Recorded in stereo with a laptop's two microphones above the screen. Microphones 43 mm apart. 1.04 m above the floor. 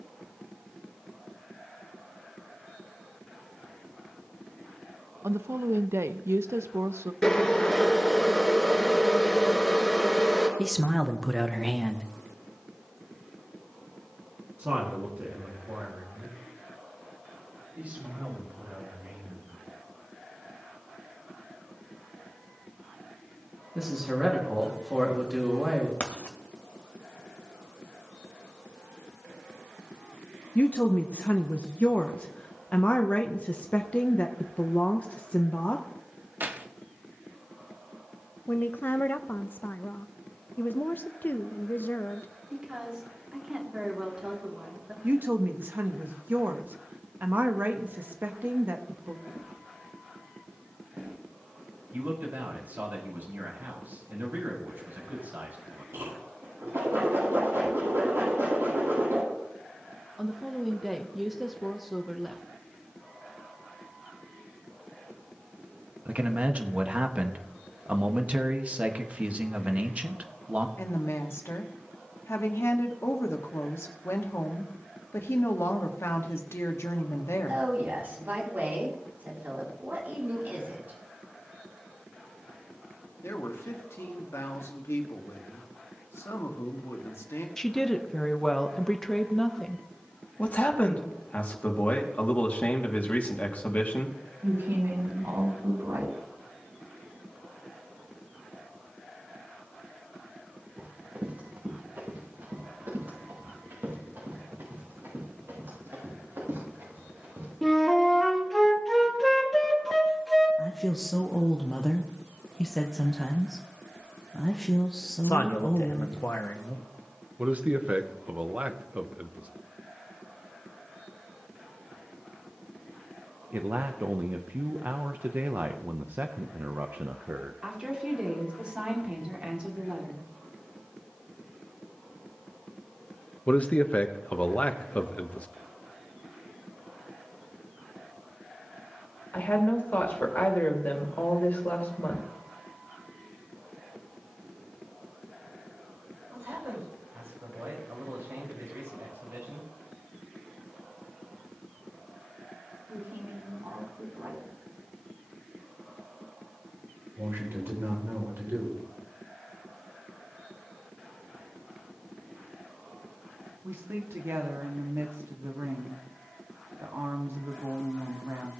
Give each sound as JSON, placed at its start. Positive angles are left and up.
{"t": 5.2, "sound": "a woman speaking", "side_deg": -80, "distance_m": 0.6}
{"t": 7.2, "sound": "boiling", "side_deg": 15, "distance_m": 4.5}
{"t": 10.6, "sound": "a man speaking", "side_deg": 5, "distance_m": 0.7}
{"t": 14.6, "sound": "a man speaking", "side_deg": -45, "distance_m": 2.0}
{"t": 17.8, "sound": "a man speaking", "side_deg": -35, "distance_m": 5.5}
{"t": 23.8, "sound": "a man speaking", "side_deg": -10, "distance_m": 2.0}
{"t": 26.0, "sound": "writing", "side_deg": 35, "distance_m": 1.4}
{"t": 30.6, "sound": "a woman speaking", "side_deg": 35, "distance_m": 0.7}
{"t": 36.4, "sound": "keys jangling", "side_deg": -45, "distance_m": 1.0}
{"t": 38.5, "sound": "a woman speaking", "side_deg": 50, "distance_m": 0.7}
{"t": 42.5, "sound": "a woman speaking", "side_deg": -20, "distance_m": 2.5}
{"t": 45.0, "sound": "a woman speaking", "side_deg": -50, "distance_m": 1.0}
{"t": 49.3, "sound": "footsteps", "side_deg": -65, "distance_m": 5.5}
{"t": 51.9, "sound": "a man speaking", "side_deg": -45, "distance_m": 5.5}
{"t": 55.9, "sound": "a whoosh", "side_deg": -80, "distance_m": 7.5}
{"t": 60.2, "sound": "a woman speaking", "side_deg": 0, "distance_m": 0.8}
{"t": 66.0, "sound": "a man speaking", "side_deg": -30, "distance_m": 1.5}
{"t": 70.8, "sound": "a woman speaking", "side_deg": 80, "distance_m": 1.5}
{"t": 77.5, "sound": "a woman speaking", "side_deg": -45, "distance_m": 3.5}
{"t": 83.2, "sound": "a man speaking", "side_deg": 80, "distance_m": 1.7}
{"t": 87.6, "sound": "a woman speaking", "side_deg": 15, "distance_m": 0.8}
{"t": 90.4, "sound": "a man speaking", "side_deg": 35, "distance_m": 2.5}
{"t": 94.4, "sound": "a woman speaking", "side_deg": -75, "distance_m": 7.0}
{"t": 100.8, "sound": "running footsteps", "side_deg": -50, "distance_m": 5.0}
{"t": 107.6, "sound": "a flute", "side_deg": 5, "distance_m": 1.0}
{"t": 110.6, "sound": "a woman speaking", "side_deg": 15, "distance_m": 1.0}
{"t": 115.2, "sound": "a man speaking", "side_deg": 60, "distance_m": 1.6}
{"t": 117.4, "sound": "a man speaking", "side_deg": -35, "distance_m": 1.0}
{"t": 123.5, "sound": "a man speaking", "side_deg": -45, "distance_m": 0.6}
{"t": 127.6, "sound": "a woman speaking", "side_deg": -25, "distance_m": 2.5}
{"t": 133.5, "sound": "a man speaking", "side_deg": 35, "distance_m": 0.9}
{"t": 139.3, "sound": "a woman speaking", "side_deg": 45, "distance_m": 3.0}
{"t": 146.3, "sound": "a man speaking", "side_deg": -85, "distance_m": 5.0}
{"t": 152.9, "sound": "a woman speaking", "side_deg": -60, "distance_m": 7.0}
{"t": 157.2, "sound": "a man speaking", "side_deg": -60, "distance_m": 3.0}
{"t": 163.6, "sound": "a woman speaking", "side_deg": -80, "distance_m": 1.9}